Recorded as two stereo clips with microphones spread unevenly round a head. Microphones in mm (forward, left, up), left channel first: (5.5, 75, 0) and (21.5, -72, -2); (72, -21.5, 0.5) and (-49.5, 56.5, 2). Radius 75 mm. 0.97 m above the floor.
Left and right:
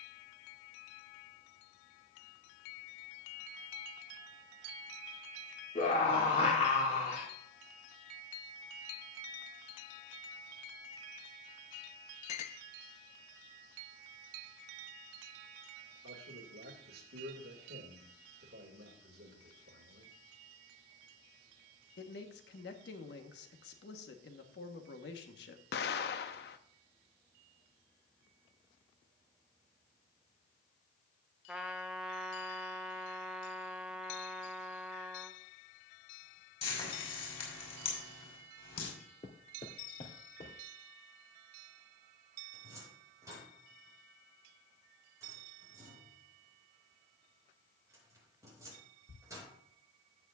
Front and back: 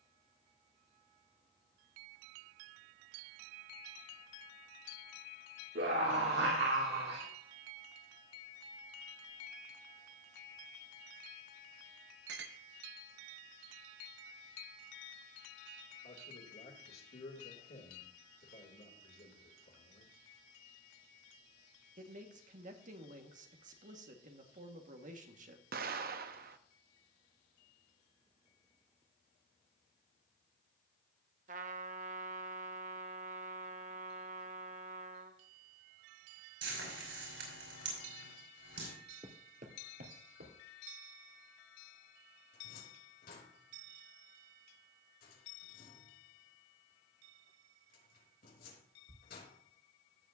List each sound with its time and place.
5.8 s a scream: 145° left, 2.5 m
12.3 s a clink: 145° left, 0.7 m
16.0 s a man speaking: 65° right, 2.5 m
22.0 s a man speaking: 115° left, 1.5 m
25.7 s an explosion: 125° left, 0.7 m
31.5 s a trumpet: 170° right, 0.7 m
36.6 s frying: 150° left, 5 m
39.2 s footsteps: 110° left, 1.0 m; by 40.5 s 150° left, 2.5 m
42.5 s a cupboard door: 15° right, 5 m
49.1 s a thud: 90° left, 0.6 m